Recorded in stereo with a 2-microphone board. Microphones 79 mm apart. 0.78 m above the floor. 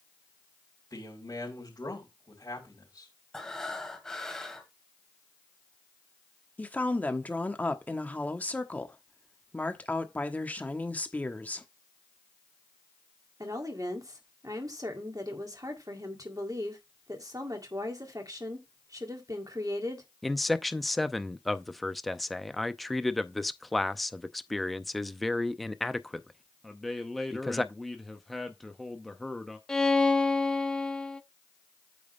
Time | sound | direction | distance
0.9 | a man speaking | 50° left (ahead or behind) | 3.5 m
3.3 | breathing | 5° left (ahead or behind) | 1.7 m
6.6 | a woman speaking | 20° left (ahead or behind) | 1.2 m
13.4 | a woman speaking | 50° right (ahead or behind) | 2.0 m
20.2 | a man speaking | centre (ahead or behind) | 0.6 m
26.6 | a man speaking | centre (ahead or behind) | 0.8 m
29.7 | a violin | 10° left (ahead or behind) | 0.7 m